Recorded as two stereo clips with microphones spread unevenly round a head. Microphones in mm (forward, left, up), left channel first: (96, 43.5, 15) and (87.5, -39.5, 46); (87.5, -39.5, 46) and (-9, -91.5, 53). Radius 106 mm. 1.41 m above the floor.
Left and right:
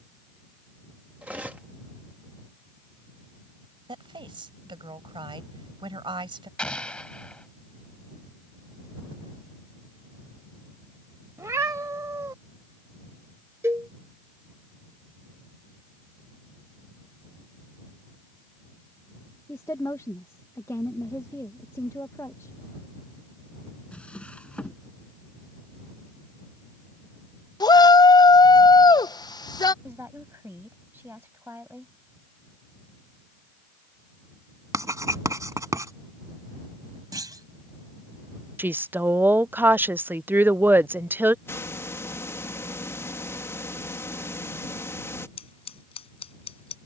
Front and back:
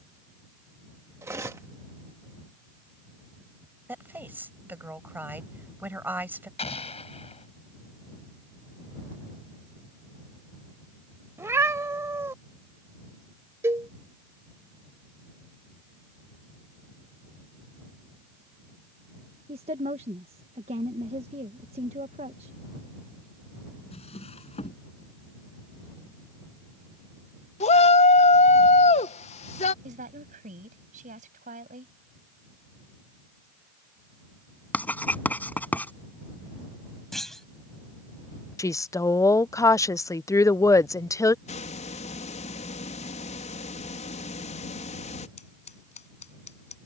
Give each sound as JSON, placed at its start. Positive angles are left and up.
{"t": 1.2, "sound": "cutlery clinking", "azimuth_deg": -110}
{"t": 3.9, "sound": "a woman speaking", "azimuth_deg": -80}
{"t": 6.6, "sound": "an explosion", "azimuth_deg": 0}
{"t": 11.4, "sound": "a cat meowing", "azimuth_deg": -95}
{"t": 13.6, "sound": "a cowbell", "azimuth_deg": -95}
{"t": 19.5, "sound": "a woman speaking", "azimuth_deg": 160}
{"t": 23.9, "sound": "a drawer", "azimuth_deg": 5}
{"t": 27.6, "sound": "a shout", "azimuth_deg": 55}
{"t": 29.8, "sound": "a woman speaking", "azimuth_deg": -175}
{"t": 34.7, "sound": "writing", "azimuth_deg": -50}
{"t": 37.1, "sound": "a clunk", "azimuth_deg": -60}
{"t": 38.6, "sound": "a woman speaking", "azimuth_deg": -35}
{"t": 41.5, "sound": "a hiss", "azimuth_deg": 25}
{"t": 45.4, "sound": "scissors", "azimuth_deg": 85}